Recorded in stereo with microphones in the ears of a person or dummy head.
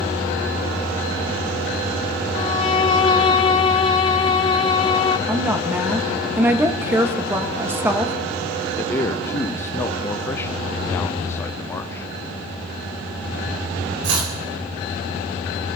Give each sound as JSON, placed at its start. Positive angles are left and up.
{"t": 2.4, "sound": "a violin", "side_deg": 35, "distance_m": 0.7}
{"t": 5.3, "sound": "a woman speaking", "side_deg": -15, "distance_m": 1.5}
{"t": 8.8, "sound": "a man speaking", "side_deg": 20, "distance_m": 0.6}
{"t": 14.0, "sound": "chopping", "side_deg": -80, "distance_m": 3.5}